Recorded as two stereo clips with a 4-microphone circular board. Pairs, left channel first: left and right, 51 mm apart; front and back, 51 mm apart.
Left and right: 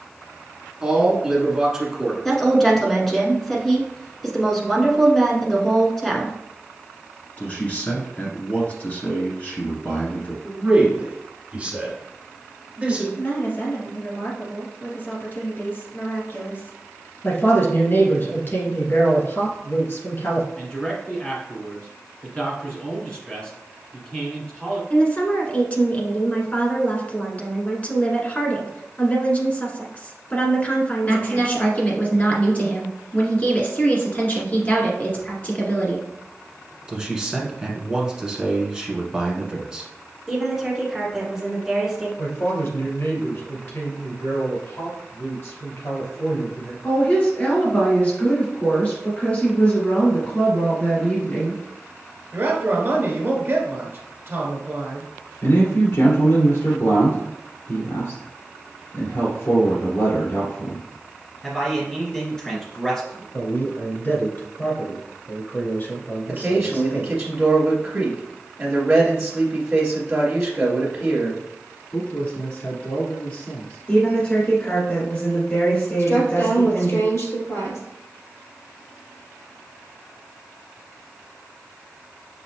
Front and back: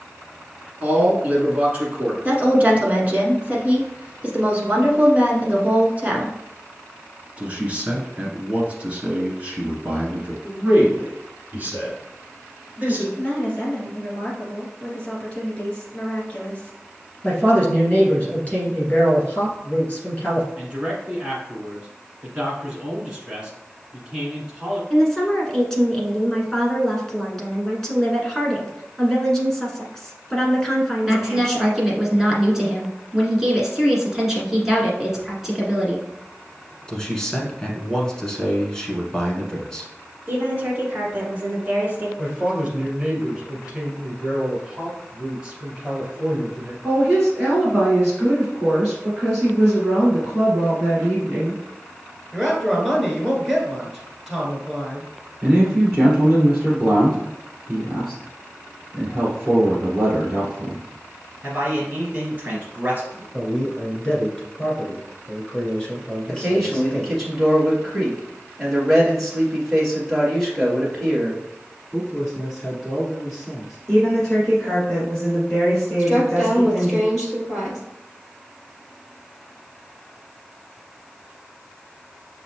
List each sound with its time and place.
0.8 s a man speaking: 155° right, 1.3 m
2.2 s a woman speaking: 165° left, 1.2 m
7.4 s a man speaking: 125° left, 1.9 m
10.4 s a man speaking: 145° right, 1.8 m
13.2 s a woman speaking: 60° left, 1.9 m
17.2 s a woman speaking: 60° left, 2.5 m
20.6 s a man speaking: 125° left, 1.6 m
24.9 s a woman speaking: 70° left, 1.2 m
31.1 s a woman speaking: 100° left, 1.7 m
36.9 s a man speaking: 50° right, 1.0 m
40.3 s a woman speaking: 170° right, 1.3 m
42.2 s a woman speaking: 100° left, 2 m
46.8 s a woman speaking: 85° left, 1.7 m
52.3 s a man speaking: 100° right, 1.6 m
55.4 s a man speaking: 80° left, 2 m
61.4 s a man speaking: 160° left, 1.7 m
63.3 s a man speaking: 70° left, 1.9 m
66.3 s a man speaking: 100° right, 1.7 m
71.9 s a man speaking: 90° left, 1.6 m
73.9 s a woman speaking: 70° left, 1.5 m
76.0 s a woman speaking: 90° left, 2.5 m